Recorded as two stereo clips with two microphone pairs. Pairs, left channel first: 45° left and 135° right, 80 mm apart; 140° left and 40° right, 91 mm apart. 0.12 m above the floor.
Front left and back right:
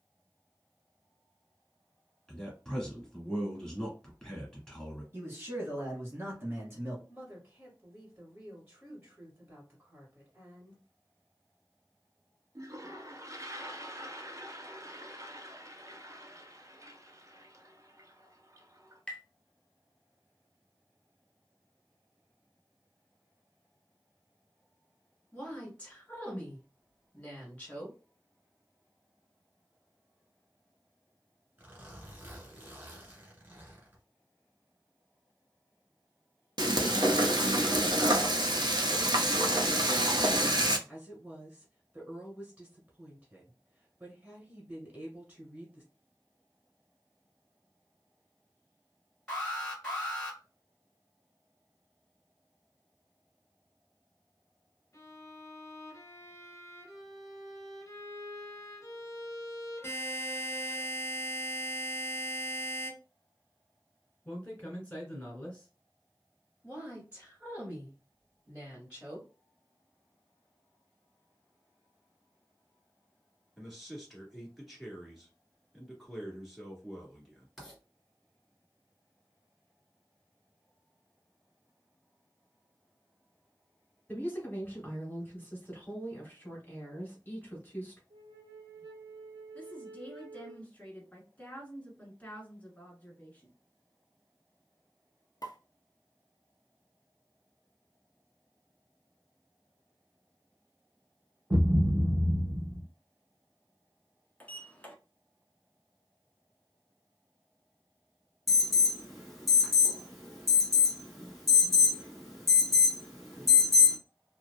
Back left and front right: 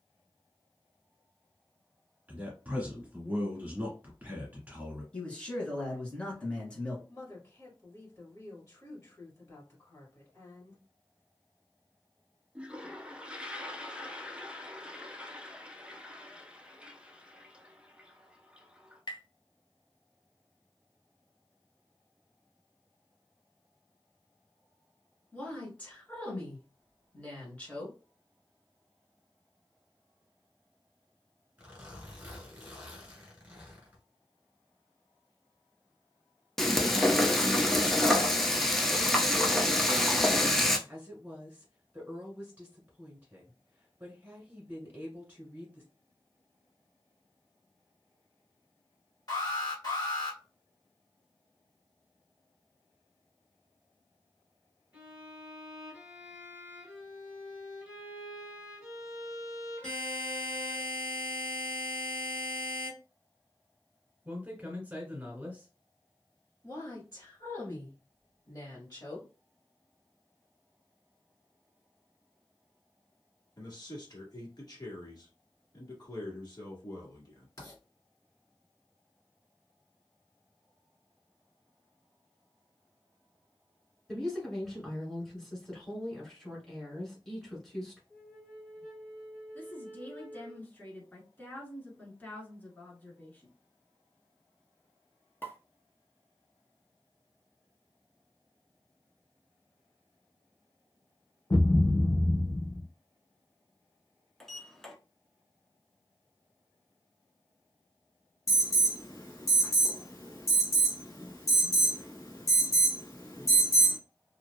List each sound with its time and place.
2.3 s a man speaking: 15° right, 1.7 m
5.1 s a man speaking: 155° right, 1.6 m
7.1 s a woman speaking: 170° left, 1.9 m
12.6 s a toilet flushing: 115° right, 0.6 m
19.1 s tapping: 120° left, 0.6 m
25.3 s a woman speaking: 90° left, 1.7 m
31.6 s a zipper: 90° right, 1.7 m
36.6 s frying: 135° right, 0.6 m
40.9 s a woman speaking: 90° right, 1.5 m
49.3 s an alarm: 125° left, 2 m
54.9 s a violin: 35° left, 1.4 m
59.8 s a buzzer: 70° left, 1.3 m
64.2 s a man speaking: straight ahead, 1.9 m
66.6 s a woman speaking: 170° left, 2 m
73.6 s a man speaking: 135° left, 1.6 m
77.6 s writing: 140° left, 2 m
84.1 s a woman speaking: 60° left, 1.6 m
88.1 s a flute: 140° right, 0.9 m
89.5 s a woman speaking: 95° left, 1.2 m
95.4 s a pop: 75° left, 0.6 m
101.5 s a thud: 170° right, 1.0 m
104.4 s a sliding door: 60° left, 0.7 m
108.5 s an alarm: 140° left, 1.3 m